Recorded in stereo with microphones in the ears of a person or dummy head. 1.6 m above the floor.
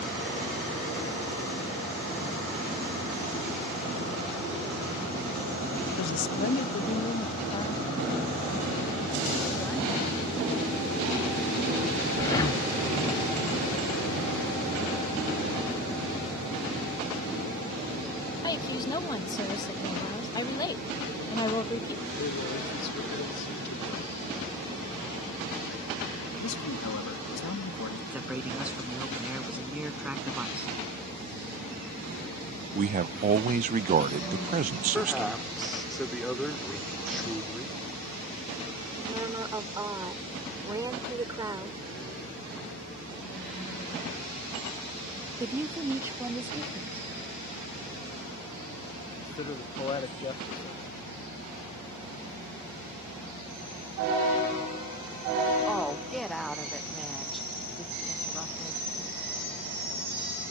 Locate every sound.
6.0 s a woman speaking: 65° left (ahead or behind); by 11.5 s 5° left (ahead or behind)
12.2 s breathing: 20° left (ahead or behind)
18.4 s a woman speaking: 25° left (ahead or behind)
22.2 s a woman speaking: 65° left (ahead or behind)
26.4 s a man speaking: 80° left
28.1 s a man speaking: 5° right (ahead or behind)
32.8 s a man speaking: 35° right (ahead or behind)
34.9 s a man speaking: 5° left (ahead or behind)
38.9 s a woman speaking: 15° right (ahead or behind)
45.4 s a woman speaking: 10° right (ahead or behind)
49.0 s a man speaking: 25° left (ahead or behind)
55.7 s a woman speaking: centre (ahead or behind)